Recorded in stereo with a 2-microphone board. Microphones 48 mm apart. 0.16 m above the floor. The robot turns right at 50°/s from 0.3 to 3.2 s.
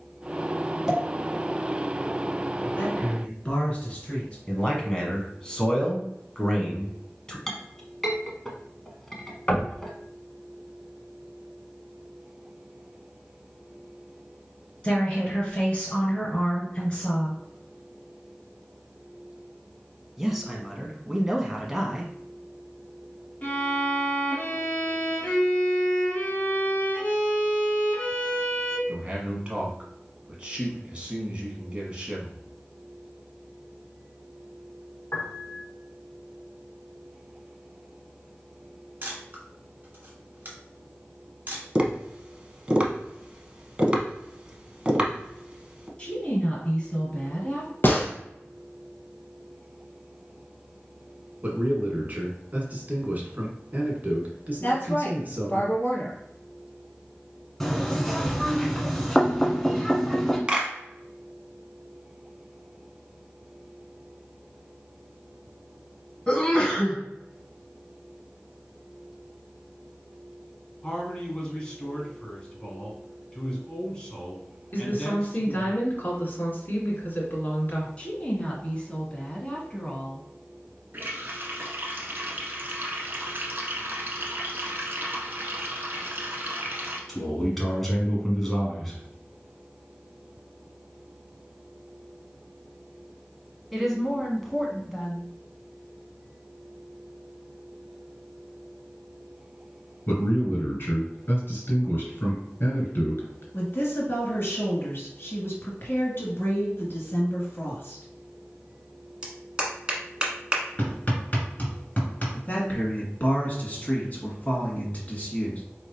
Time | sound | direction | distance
0.9 | a pop | 10° right (ahead or behind) | 2.5 m
2.6 | a man speaking | 45° left (ahead or behind) | 2.5 m
4.5 | a man speaking | 20° left (ahead or behind) | 1.1 m
7.5 | a clink | 5° left (ahead or behind) | 0.9 m
9.5 | knocking | 25° left (ahead or behind) | 0.9 m
14.8 | a woman speaking | 25° left (ahead or behind) | 2.5 m
20.2 | a man speaking | 5° right (ahead or behind) | 1.1 m
23.4 | a violin | 35° left (ahead or behind) | 1.8 m
28.9 | a man speaking | 20° right (ahead or behind) | 1.3 m
35.1 | a piano | 60° left (ahead or behind) | 1.2 m
39.0 | a camera shutter | 40° right (ahead or behind) | 1.7 m
41.8 | tapping | 25° right (ahead or behind) | 0.8 m
46.0 | a woman speaking | 25° left (ahead or behind) | 2.5 m
47.8 | a gunshot | 50° left (ahead or behind) | 1.2 m
51.4 | a man speaking | 35° right (ahead or behind) | 1.5 m
54.6 | a woman speaking | 45° left (ahead or behind) | 1.5 m
57.6 | knocking | 10° left (ahead or behind) | 1.3 m
60.5 | a clap | 20° right (ahead or behind) | 0.9 m
66.3 | a sneeze | 20° left (ahead or behind) | 1.4 m
70.8 | a man speaking | 15° left (ahead or behind) | 1.5 m
74.7 | a woman speaking | 45° left (ahead or behind) | 1.8 m
78.0 | a woman speaking | 25° left (ahead or behind) | 1.4 m
80.9 | a running tap | 45° right (ahead or behind) | 1.0 m
87.1 | a man speaking | 5° left (ahead or behind) | 1.2 m
93.7 | a woman speaking | centre (ahead or behind) | 1.0 m
100.1 | a man speaking | 50° left (ahead or behind) | 2.5 m
103.5 | a woman speaking | 55° left (ahead or behind) | 2 m
109.2 | a clap | 20° right (ahead or behind) | 1.3 m
110.8 | hammering | 35° left (ahead or behind) | 2 m
112.3 | a man speaking | 35° left (ahead or behind) | 1.8 m